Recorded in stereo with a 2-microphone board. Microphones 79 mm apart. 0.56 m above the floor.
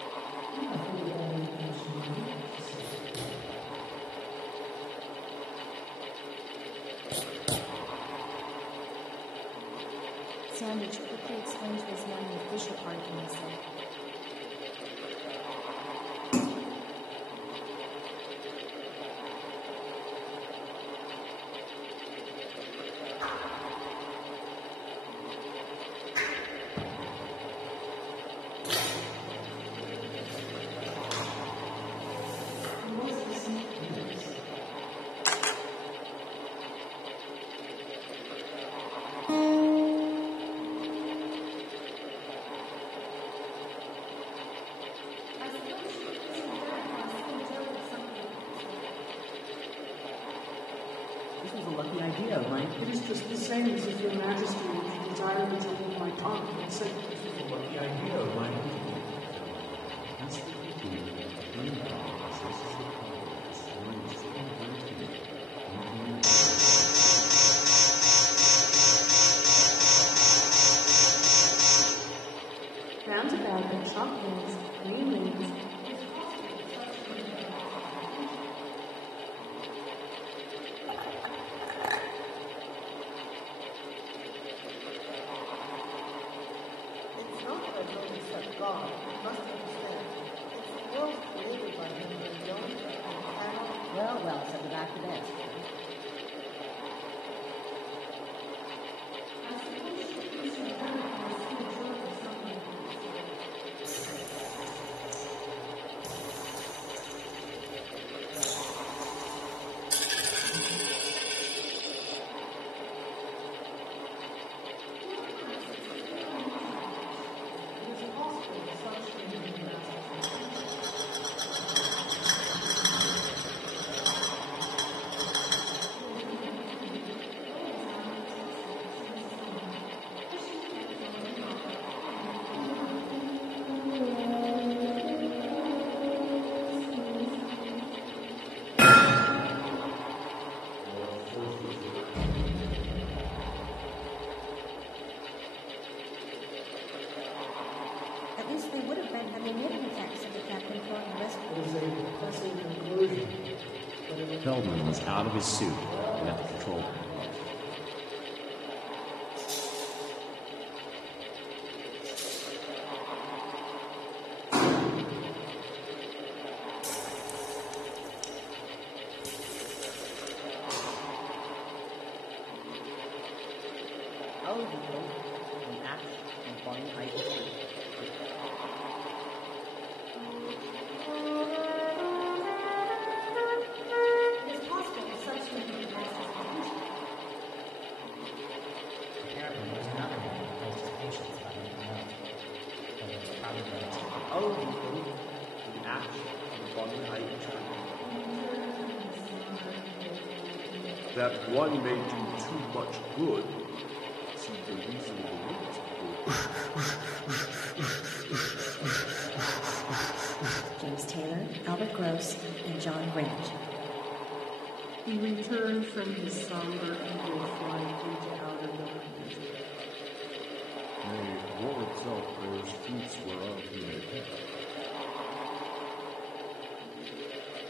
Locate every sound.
0.5 s a woman speaking: 20° left (ahead or behind), 5.5 m
2.8 s writing: 15° right (ahead or behind), 4 m
7.1 s writing: 65° right (ahead or behind), 0.6 m
10.5 s a woman speaking: 10° left (ahead or behind), 0.8 m
16.3 s a splash: 30° left (ahead or behind), 0.5 m
23.2 s a whoosh: 55° right (ahead or behind), 3 m
26.8 s a thud: centre (ahead or behind), 1.0 m
28.6 s dishes clattering: 10° right (ahead or behind), 4 m
32.8 s a man speaking: 65° right (ahead or behind), 4.5 m
35.2 s a camera shutter: 25° left (ahead or behind), 0.5 m
39.3 s a guitar: 25° right (ahead or behind), 1.2 m
45.4 s a woman speaking: 40° right (ahead or behind), 3.5 m
51.4 s a man speaking: 30° left (ahead or behind), 1.0 m
52.8 s a woman speaking: 45° right (ahead or behind), 1.7 m
57.1 s a man speaking: 25° left (ahead or behind), 2.5 m
60.2 s a man speaking: 40° right (ahead or behind), 1.4 m
66.2 s an alarm: 5° left (ahead or behind), 4 m
73.1 s a woman speaking: 35° right (ahead or behind), 1.6 m
75.8 s a woman speaking: 80° right, 5 m
80.9 s a clink: 50° right (ahead or behind), 0.8 m
87.2 s a woman speaking: 60° left (ahead or behind), 1.4 m
93.9 s a woman speaking: 20° left (ahead or behind), 0.9 m
99.4 s a woman speaking: 5° left (ahead or behind), 5 m
103.9 s frying: 55° right (ahead or behind), 4.5 m
109.9 s a dropped coin: 20° right (ahead or behind), 0.6 m
115.0 s a woman speaking: 30° right (ahead or behind), 4 m
117.8 s a woman speaking: 60° right (ahead or behind), 2 m
120.2 s a rattle: 60° right (ahead or behind), 1.2 m
126.0 s a woman speaking: 75° right (ahead or behind), 5 m
132.5 s singing: 70° right (ahead or behind), 6 m
138.8 s hammering: 15° left (ahead or behind), 4.5 m
140.8 s a man speaking: 15° right (ahead or behind), 6.5 m
142.1 s an explosion: 10° left (ahead or behind), 5.5 m
148.4 s a woman speaking: 35° left (ahead or behind), 1.1 m
151.5 s a man speaking: 25° left (ahead or behind), 1.4 m
154.4 s a man speaking: 5° right (ahead or behind), 0.8 m
155.8 s a woman speaking: 65° right (ahead or behind), 2.5 m
159.4 s a rattle: centre (ahead or behind), 5 m
164.5 s a gunshot: 35° right (ahead or behind), 3 m
166.8 s frying: centre (ahead or behind), 1.3 m
170.7 s a splash: 10° right (ahead or behind), 6 m
174.4 s a man speaking: 15° right (ahead or behind), 0.9 m
177.1 s a giggle: 30° left (ahead or behind), 3.5 m
180.2 s a flute: 5° right (ahead or behind), 1.1 m
184.4 s a woman speaking: 35° right (ahead or behind), 2.5 m
189.2 s a man speaking: 15° left (ahead or behind), 1.9 m
194.3 s a man speaking: 15° left (ahead or behind), 1.4 m
198.0 s a woman speaking: 65° right (ahead or behind), 4 m
201.2 s a man speaking: 5° right (ahead or behind), 0.9 m
206.3 s breathing: centre (ahead or behind), 0.6 m
210.8 s a woman speaking: centre (ahead or behind), 1.0 m
215.1 s a woman speaking: 30° right (ahead or behind), 1.0 m
221.0 s a man speaking: 20° right (ahead or behind), 0.6 m